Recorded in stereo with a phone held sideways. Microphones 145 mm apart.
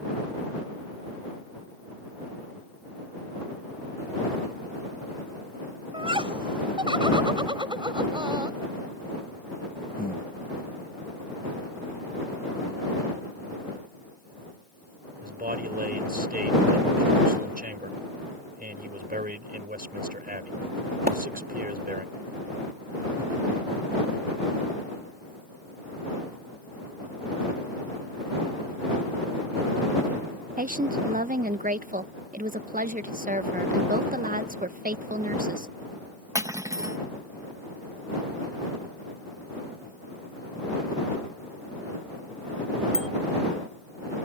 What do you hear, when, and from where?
5.9 s laughter: 35° right (ahead or behind); by 8.6 s 30° right (ahead or behind)
10.0 s breathing: 85° left
15.2 s a man speaking: 85° right
21.1 s a splash: 85° right
30.6 s a woman speaking: 70° right (ahead or behind)
36.4 s cutlery clinking: 20° right (ahead or behind)
42.9 s a bicycle bell: 5° left (ahead or behind)